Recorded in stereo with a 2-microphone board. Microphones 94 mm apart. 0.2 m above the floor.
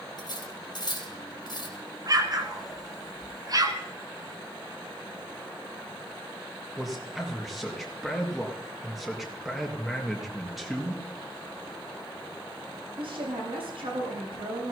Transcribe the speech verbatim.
Was ever such bad luck and such bad management too? We should have less trouble in growing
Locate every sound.
0.2 s cutlery clinking: 50° left (ahead or behind), 3 m
2.1 s an explosion: 40° right (ahead or behind), 1.6 m
6.8 s a man speaking: centre (ahead or behind), 3 m
13.0 s a woman speaking: 70° right (ahead or behind), 9 m